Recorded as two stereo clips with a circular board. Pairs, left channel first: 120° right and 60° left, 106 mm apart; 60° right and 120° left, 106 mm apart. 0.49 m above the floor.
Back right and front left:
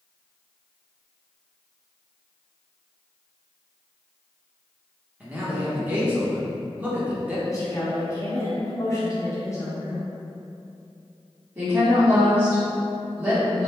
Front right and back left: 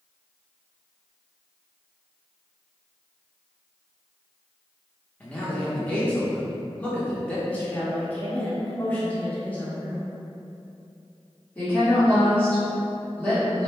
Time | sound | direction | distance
5.2 | a man speaking | straight ahead | 0.7 m
7.5 | a woman speaking | 120° right | 0.8 m
11.6 | a woman speaking | 5° right | 1.3 m